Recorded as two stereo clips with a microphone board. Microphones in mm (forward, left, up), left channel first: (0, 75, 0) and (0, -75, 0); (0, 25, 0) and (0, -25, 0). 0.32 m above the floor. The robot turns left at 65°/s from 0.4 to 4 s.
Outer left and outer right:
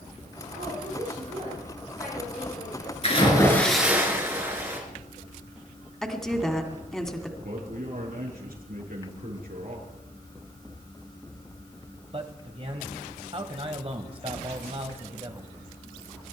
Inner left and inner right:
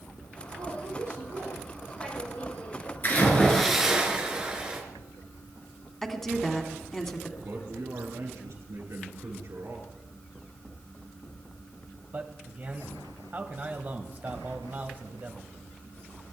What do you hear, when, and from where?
0.6 s a woman speaking: 80° right, 8.5 m; by 2.9 s 125° left, 8.5 m
3.0 s a splash: 45° left, 4.5 m; by 4.8 s 15° right, 4.5 m
6.0 s a woman speaking: 5° left (ahead or behind), 2.5 m
7.4 s a man speaking: 75° right (ahead or behind), 6 m
12.1 s a man speaking: 40° right (ahead or behind), 1.5 m